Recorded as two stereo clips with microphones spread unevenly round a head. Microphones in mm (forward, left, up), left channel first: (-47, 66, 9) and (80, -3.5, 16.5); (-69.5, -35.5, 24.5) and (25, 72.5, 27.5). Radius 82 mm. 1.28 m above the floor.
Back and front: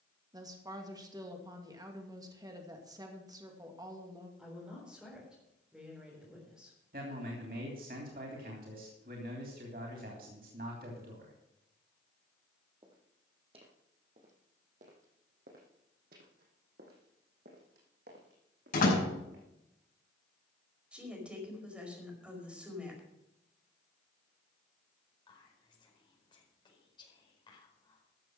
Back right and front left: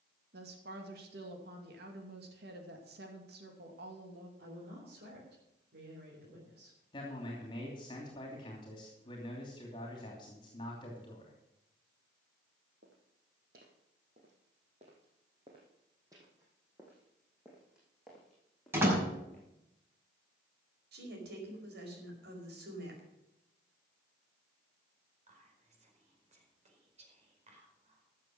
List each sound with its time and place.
0.3 s a woman speaking: 35° left, 2.5 m
4.4 s a woman speaking: 55° left, 4 m
6.9 s a man speaking: 70° right, 3 m
12.8 s footsteps: 25° left, 3 m; by 19.4 s 50° right, 4.5 m
18.7 s a door slam: 125° left, 5.5 m
20.9 s a woman speaking: 55° left, 5 m
25.3 s whispering: 90° left, 4.5 m